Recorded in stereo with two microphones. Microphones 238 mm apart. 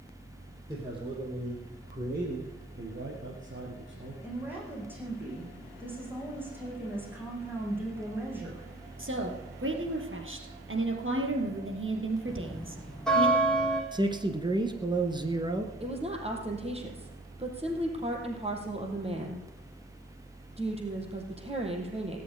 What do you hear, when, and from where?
0.7 s a man speaking: 25° right (ahead or behind), 4.5 m; by 4.1 s 55° right (ahead or behind), 3 m
4.2 s a woman speaking: 10° right (ahead or behind), 7 m
9.0 s a woman speaking: 60° right (ahead or behind), 3 m
12.3 s a bell: 5° left (ahead or behind), 3 m
13.9 s a man speaking: 20° right (ahead or behind), 1.2 m
15.8 s a woman speaking: 25° right (ahead or behind), 3.5 m